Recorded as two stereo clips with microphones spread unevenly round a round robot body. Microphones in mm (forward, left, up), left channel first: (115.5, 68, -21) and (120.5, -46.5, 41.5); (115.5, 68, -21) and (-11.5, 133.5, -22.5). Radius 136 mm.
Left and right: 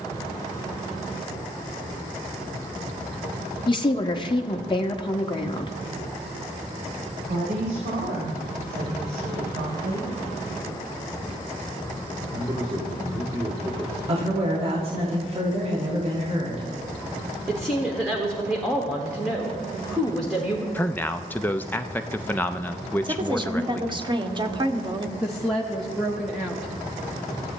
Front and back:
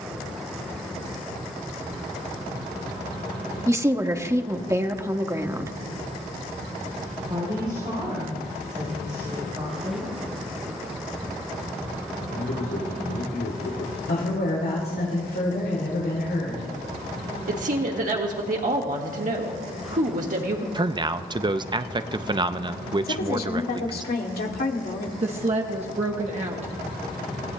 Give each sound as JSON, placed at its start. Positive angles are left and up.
{"t": 3.7, "sound": "a woman speaking", "azimuth_deg": 85, "distance_m": 1.5}
{"t": 7.3, "sound": "a woman speaking", "azimuth_deg": -135, "distance_m": 4.0}
{"t": 12.3, "sound": "a man speaking", "azimuth_deg": -35, "distance_m": 3.5}
{"t": 14.1, "sound": "a woman speaking", "azimuth_deg": -40, "distance_m": 4.0}
{"t": 17.5, "sound": "a woman speaking", "azimuth_deg": 155, "distance_m": 1.4}
{"t": 20.7, "sound": "a man speaking", "azimuth_deg": 110, "distance_m": 0.5}
{"t": 23.0, "sound": "a woman speaking", "azimuth_deg": -25, "distance_m": 2.0}
{"t": 25.2, "sound": "a woman speaking", "azimuth_deg": 145, "distance_m": 0.9}